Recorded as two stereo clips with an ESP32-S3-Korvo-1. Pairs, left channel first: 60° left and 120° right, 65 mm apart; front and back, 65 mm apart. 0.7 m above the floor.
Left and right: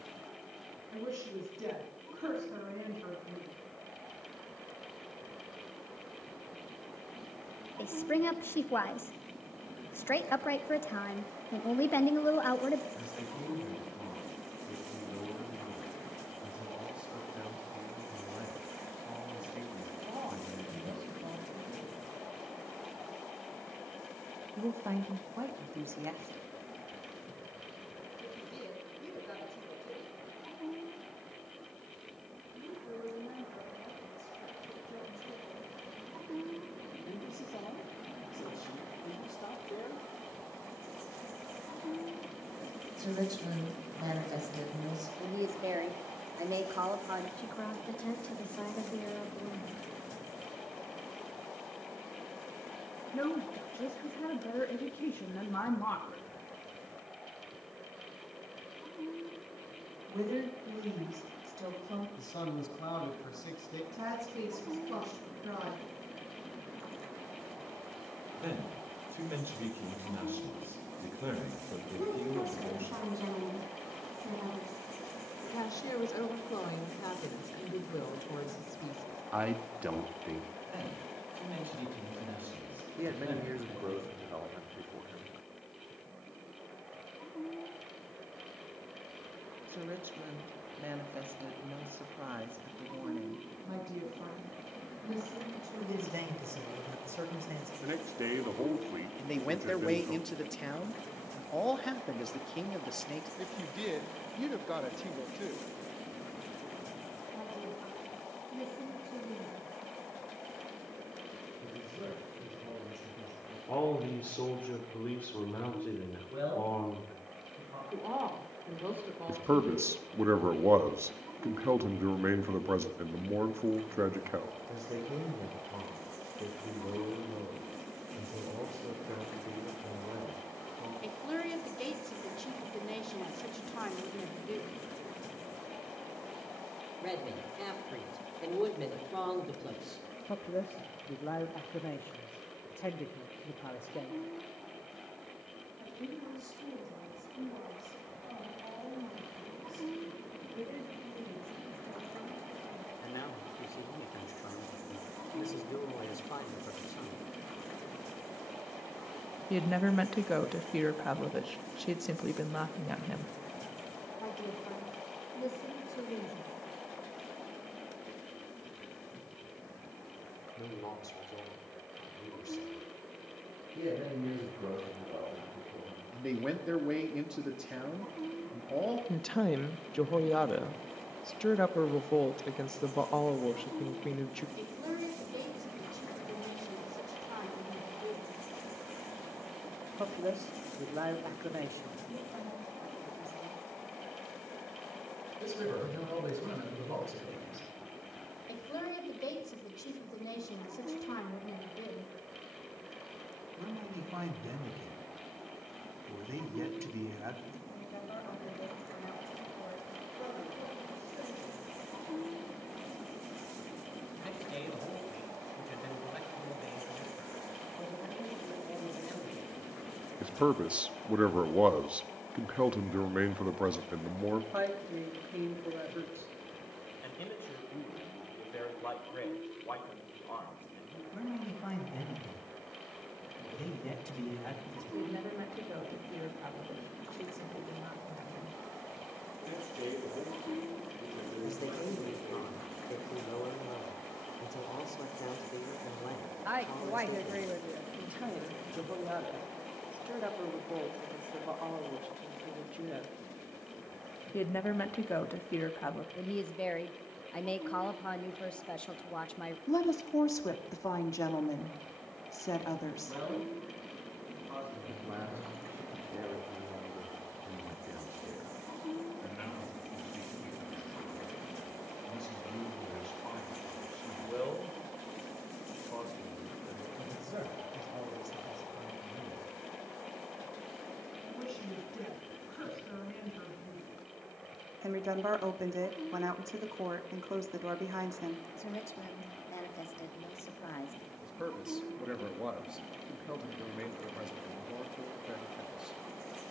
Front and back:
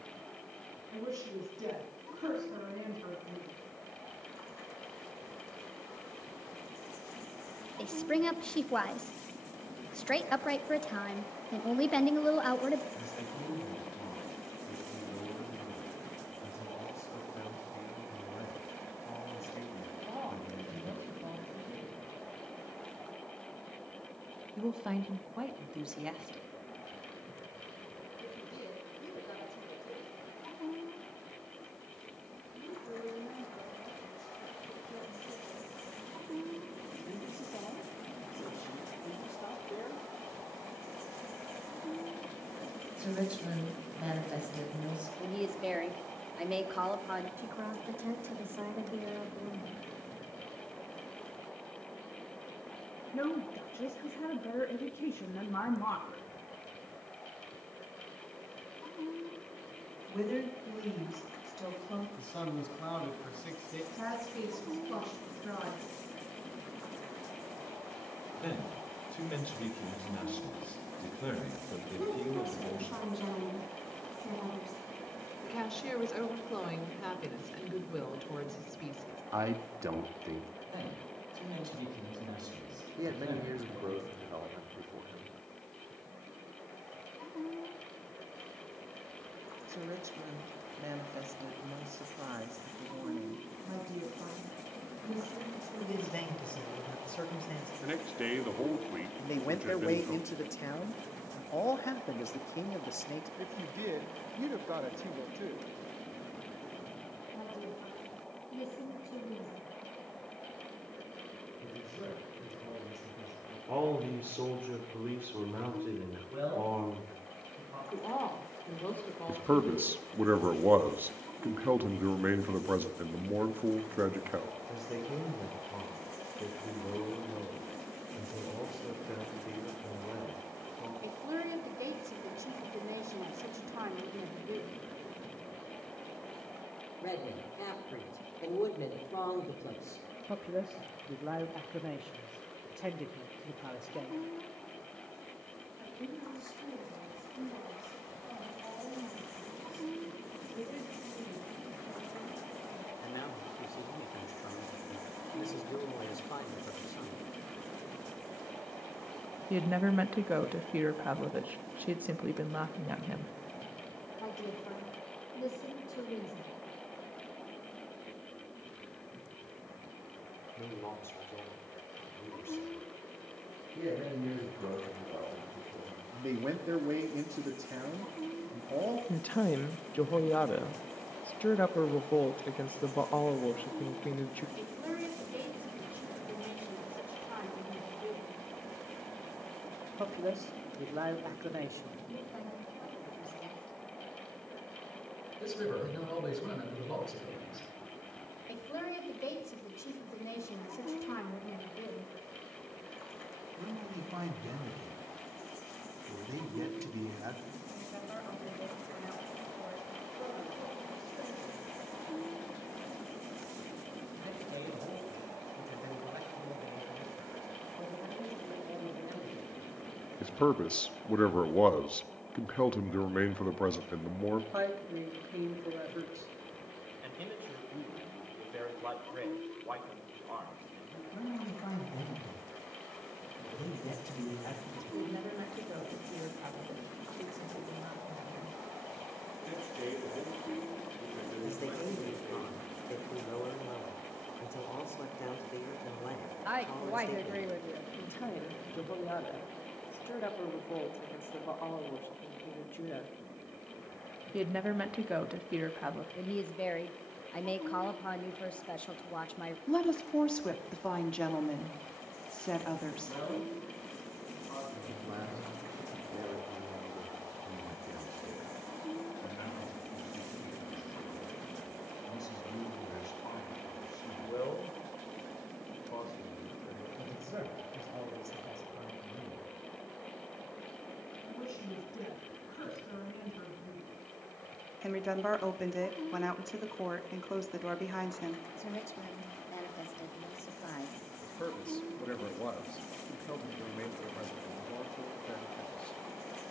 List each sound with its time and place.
0.9 s a woman speaking: 150° right, 6.5 m; by 3.5 s 165° right, 7.5 m
7.8 s a woman speaking: 65° left, 0.8 m
12.9 s a man speaking: 45° right, 4 m
19.9 s a woman speaking: 125° right, 3.5 m
24.6 s a woman speaking: 110° right, 1.1 m
28.2 s a woman speaking: 30° right, 6 m
32.5 s a woman speaking: 85° right, 7 m
37.1 s a man speaking: 45° left, 1.7 m
43.0 s a woman speaking: 110° right, 4.5 m
45.2 s a woman speaking: 100° right, 1.5 m
47.4 s a woman speaking: 130° left, 2 m
53.1 s a woman speaking: 20° left, 1.2 m
60.1 s a woman speaking: 90° right, 3.5 m
62.2 s a man speaking: 70° left, 4 m
63.9 s a woman speaking: 95° right, 9 m
68.4 s a man speaking: 70° right, 2.5 m
72.0 s a woman speaking: 90° right, 8.5 m
75.4 s a woman speaking: 85° left, 2.0 m
79.3 s a man speaking: straight behind, 1.2 m
80.7 s a man speaking: straight behind, 5 m
83.0 s a man speaking: 165° right, 1.4 m
89.7 s a woman speaking: 165° right, 1.1 m
93.7 s a woman speaking: 145° right, 6 m
95.9 s a man speaking: 70° right, 2 m
97.8 s a man speaking: 110° right, 1.2 m
99.2 s a man speaking: 20° right, 0.8 m
103.4 s a woman speaking: 160° left, 0.6 m
107.3 s a woman speaking: 25° right, 6 m
111.6 s a man speaking: 95° right, 8 m
113.7 s a man speaking: 120° left, 2.5 m
116.3 s a man speaking: 125° right, 8.5 m
117.9 s a woman speaking: 60° right, 2.5 m
119.3 s a man speaking: 135° right, 0.8 m
124.7 s a man speaking: 95° right, 2 m
131.0 s a woman speaking: 145° left, 1.8 m
137.0 s a man speaking: 35° right, 2.5 m
140.3 s a man speaking: 105° left, 0.7 m
145.8 s a woman speaking: 100° right, 6 m
150.5 s a woman speaking: 70° right, 3 m
153.0 s a man speaking: 25° left, 1.8 m
159.5 s a woman speaking: 160° left, 0.8 m
164.2 s a woman speaking: 25° left, 2.5 m
170.6 s a man speaking: 45° left, 2.5 m
173.8 s a man speaking: 110° right, 9.5 m
176.1 s a man speaking: 165° left, 1.1 m
179.1 s a woman speaking: 10° right, 0.6 m
184.6 s a woman speaking: 115° right, 3 m
190.0 s a man speaking: 150° right, 1.0 m
192.1 s a woman speaking: 75° right, 4.5 m
195.4 s a man speaking: 80° right, 8.5 m
198.5 s a woman speaking: 40° left, 3 m
203.6 s a man speaking: 155° right, 1.9 m
207.7 s a woman speaking: 85° left, 3 m
210.2 s a man speaking: 155° right, 9.5 m
214.2 s a man speaking: 150° left, 4 m
220.2 s a man speaking: 60° right, 0.6 m
224.5 s a woman speaking: 160° right, 1.7 m
227.0 s a man speaking: 115° left, 3 m
231.1 s a man speaking: 20° right, 4.5 m
234.9 s a woman speaking: 160° right, 3 m
239.4 s a man speaking: 110° right, 8.5 m
241.4 s a man speaking: 45° left, 2 m
246.4 s a woman speaking: 140° right, 0.6 m
248.0 s a woman speaking: 55° right, 1.4 m
254.3 s a woman speaking: 110° left, 1.0 m
256.1 s a woman speaking: 20° left, 0.5 m
259.7 s a woman speaking: 70° left, 1.4 m
263.0 s a man speaking: 55° right, 5.5 m
264.9 s a man speaking: 165° right, 2.0 m
269.2 s a man speaking: 20° right, 5 m
274.2 s a man speaking: 25° right, 2 m
277.0 s a man speaking: 140° right, 3 m
281.3 s a woman speaking: 25° right, 7.5 m
284.8 s a woman speaking: 90° right, 1.0 m
288.6 s a woman speaking: 30° left, 1.5 m
291.2 s a man speaking: 55° right, 1.1 m